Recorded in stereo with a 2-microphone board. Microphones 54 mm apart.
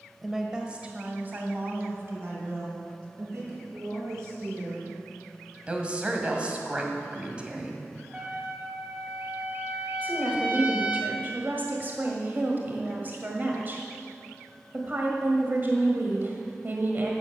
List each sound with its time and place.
0.2 s a woman speaking: centre (ahead or behind), 1.6 m; by 5.6 s 65° right (ahead or behind), 7 m
5.7 s a woman speaking: 20° right (ahead or behind), 2.0 m
8.1 s a trumpet: 20° right (ahead or behind), 1.3 m
10.0 s a woman speaking: 40° right (ahead or behind), 1.6 m